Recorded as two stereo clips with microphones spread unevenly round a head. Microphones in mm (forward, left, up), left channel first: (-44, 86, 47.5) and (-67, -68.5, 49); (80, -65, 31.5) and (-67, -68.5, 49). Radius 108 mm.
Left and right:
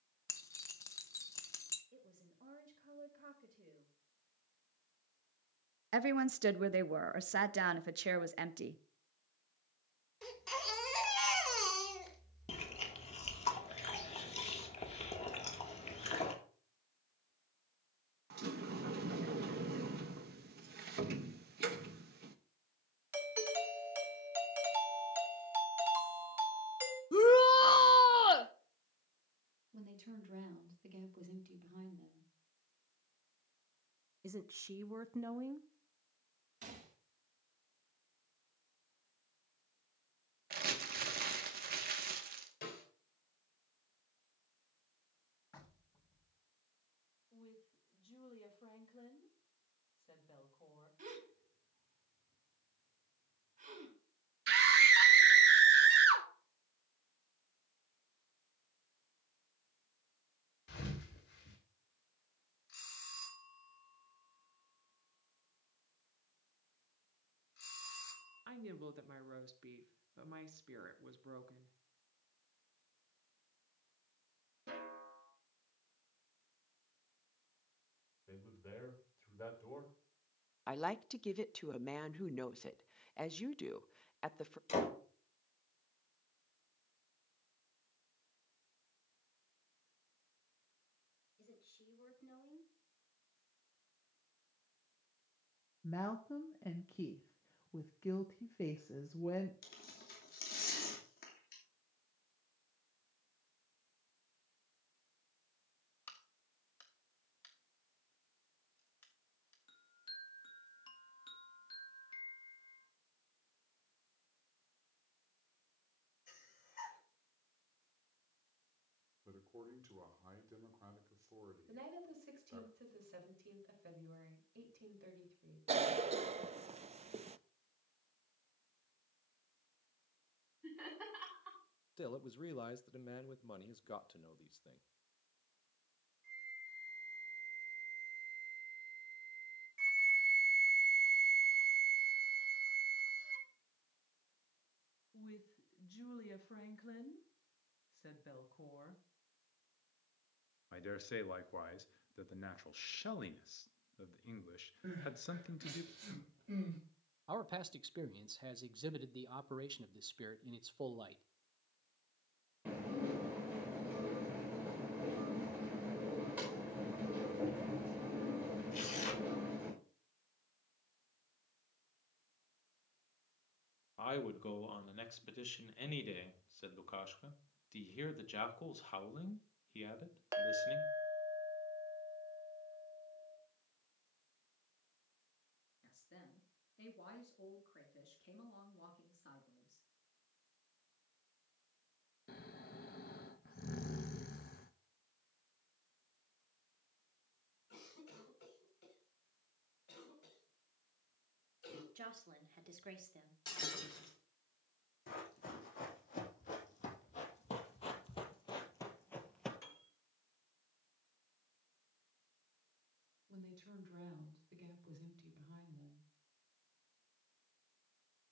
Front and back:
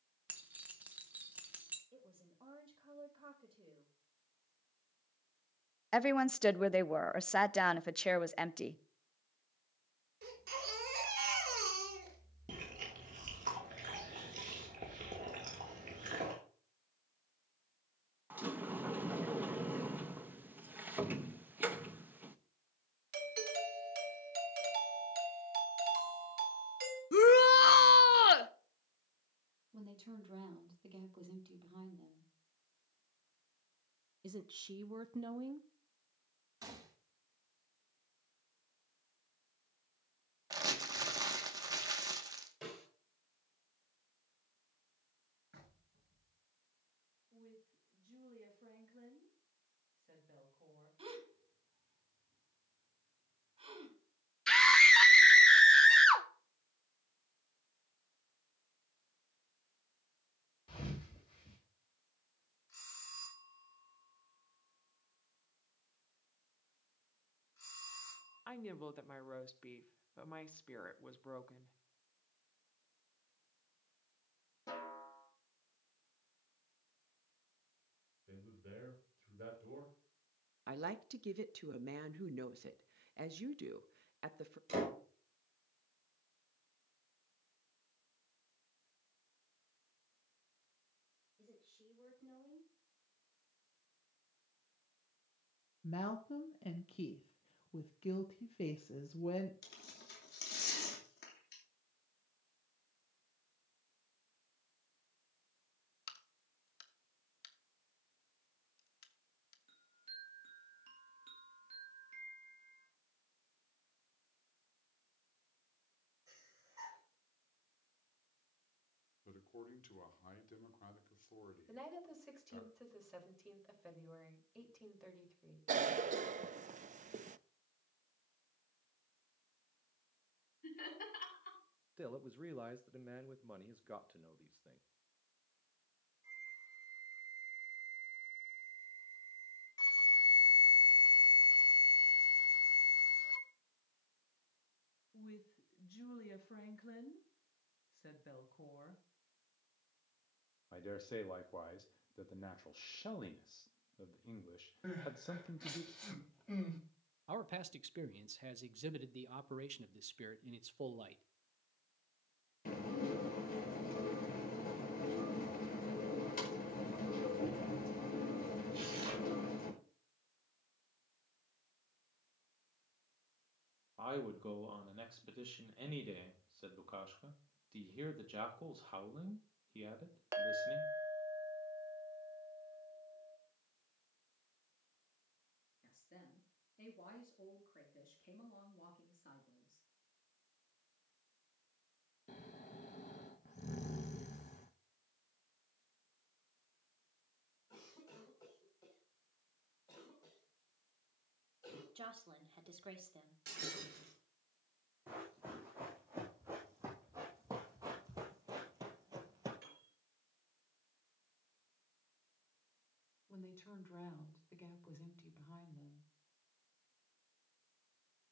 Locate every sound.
0.3 s keys jangling: 130° left, 0.7 m
1.9 s a woman speaking: 125° right, 3.5 m
5.9 s a woman speaking: 85° right, 0.5 m
10.2 s a baby crying: 170° left, 4.5 m
12.5 s chewing: 130° left, 2.5 m
18.3 s a sliding door: 105° right, 1.0 m
23.1 s a doorbell: 175° right, 4 m
27.1 s a shout: 15° left, 0.7 m
29.7 s a woman speaking: 130° right, 3 m
34.2 s a woman speaking: 160° right, 0.6 m
36.6 s a gunshot: 125° right, 2 m
40.5 s crumpling: 115° right, 2 m
42.6 s a snare drum: 95° left, 8 m
45.5 s knocking: 145° left, 7.5 m
47.3 s a woman speaking: 135° left, 4 m
51.0 s a gasp: 130° right, 3.5 m
54.5 s a scream: 90° right, 0.7 m
60.7 s a thud: 70° left, 3 m
62.7 s a bell: 80° left, 6.5 m
68.5 s a woman speaking: 80° right, 1.4 m
74.7 s a snare drum: 65° right, 3 m
78.3 s a man speaking: 150° left, 6.5 m
80.7 s a woman speaking: 165° left, 0.7 m
84.7 s a door slam: 125° left, 6 m
91.4 s a woman speaking: 95° left, 8 m
95.8 s a woman speaking: 15° left, 0.7 m
99.6 s tearing paper: 35° left, 3 m
106.1 s a crack: straight ahead, 1.3 m
109.7 s a chime: 130° left, 1.8 m
116.3 s breathing: 110° left, 5.5 m
119.2 s a man speaking: 25° right, 2 m
121.7 s a woman speaking: 90° right, 4 m
125.7 s a cough: 145° right, 0.7 m
130.6 s laughter: 15° right, 6.5 m
132.0 s a man speaking: 115° left, 0.5 m
136.2 s a flute: 110° right, 4 m
139.8 s a flute: 60° right, 1.0 m
145.1 s a woman speaking: 45° left, 1.6 m
150.7 s a man speaking: 75° left, 1.0 m
154.8 s crying: 85° right, 3.5 m
157.3 s a man speaking: 155° right, 0.7 m
162.7 s dishes clattering: 15° right, 5 m
168.7 s tearing paper: 115° left, 3.5 m
174.0 s a man speaking: 120° left, 1.5 m
180.3 s a clink: 150° right, 0.9 m
185.8 s a woman speaking: 50° left, 2.5 m
192.3 s snoring: 55° left, 0.6 m
197.7 s a cough: 75° left, 6 m
201.9 s a woman speaking: 130° right, 2.5 m
203.4 s breaking glass: 140° left, 6 m
205.1 s running footsteps: 105° left, 4.5 m; by 209.5 s 170° left, 1.9 m
209.6 s a piano: 150° left, 6 m
213.3 s a woman speaking: 75° right, 4 m